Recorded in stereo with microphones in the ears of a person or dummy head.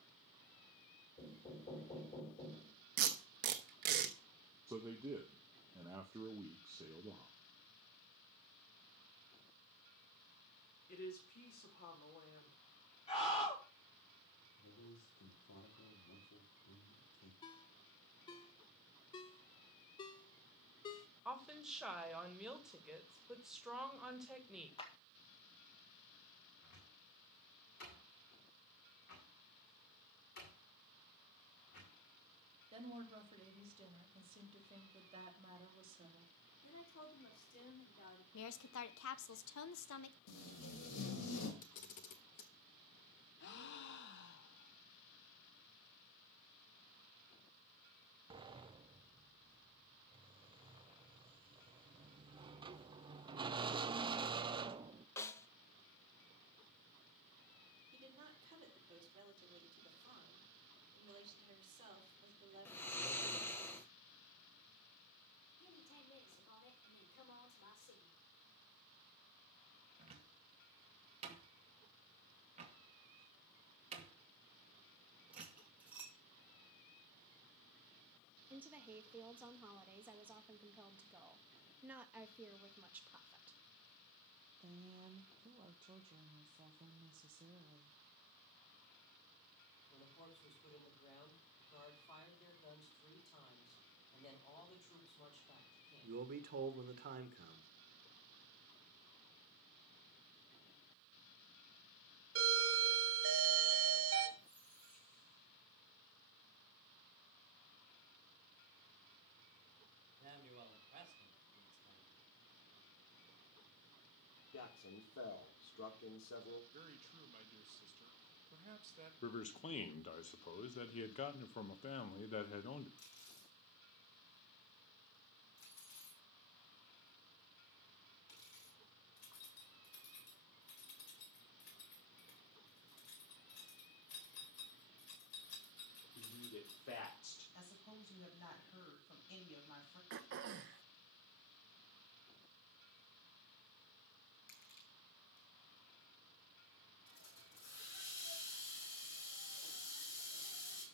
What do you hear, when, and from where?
1.2 s knocking: 30° left (ahead or behind), 6.5 m
3.0 s tape being pulled: 40° right (ahead or behind), 1.0 m
4.7 s a man speaking: 10° right (ahead or behind), 1.2 m
10.9 s a woman speaking: 45° left (ahead or behind), 3.5 m
13.1 s a scream: 30° left (ahead or behind), 5 m
14.6 s a man speaking: 85° left, 3 m
17.4 s a ringtone: 35° left (ahead or behind), 0.8 m
21.2 s a woman speaking: 10° right (ahead or behind), 2.0 m
24.8 s a clap: 25° left (ahead or behind), 1.8 m
26.6 s a cupboard door: 50° left (ahead or behind), 7 m
32.7 s a woman speaking: 30° right (ahead or behind), 3 m
36.6 s a woman speaking: 55° left (ahead or behind), 5 m
38.3 s a woman speaking: 75° left (ahead or behind), 1.1 m
40.3 s tape being pulled: 75° left (ahead or behind), 4 m
41.6 s a camera shutter: 45° left (ahead or behind), 0.7 m
43.4 s a gasp: 65° left (ahead or behind), 1.3 m
48.3 s a sliding door: 25° right (ahead or behind), 0.5 m
55.2 s a snare drum: 15° left (ahead or behind), 0.7 m
57.9 s a woman speaking: 25° right (ahead or behind), 4.5 m
62.6 s snoring: 15° left (ahead or behind), 1.2 m
65.6 s a woman speaking: 55° left (ahead or behind), 6 m
70.0 s a cupboard door: 30° right (ahead or behind), 1.9 m
75.3 s cutlery clinking: 5° right (ahead or behind), 1.3 m
78.5 s a woman speaking: 5° right (ahead or behind), 1.6 m
84.6 s a woman speaking: 25° right (ahead or behind), 1.3 m
89.9 s a man speaking: 30° left (ahead or behind), 6 m
96.0 s a man speaking: 50° right (ahead or behind), 1.2 m
102.3 s a doorbell: 65° right (ahead or behind), 1.8 m
104.4 s a squeak: 15° left (ahead or behind), 3.5 m
110.2 s a man speaking: 40° right (ahead or behind), 4 m
114.5 s a man speaking: 75° left (ahead or behind), 3 m
116.7 s a man speaking: 35° right (ahead or behind), 1.8 m
119.2 s a man speaking: 35° left (ahead or behind), 1.3 m
123.0 s cutlery clinking: 60° left (ahead or behind), 7 m
129.2 s keys jangling: 75° left (ahead or behind), 4.5 m
136.2 s a man speaking: 65° left (ahead or behind), 4.5 m
137.5 s a woman speaking: 50° left (ahead or behind), 7 m
140.1 s throat clearing: 50° right (ahead or behind), 0.8 m
144.5 s crushing: 45° left (ahead or behind), 7 m
147.1 s a hiss: 55° left (ahead or behind), 7 m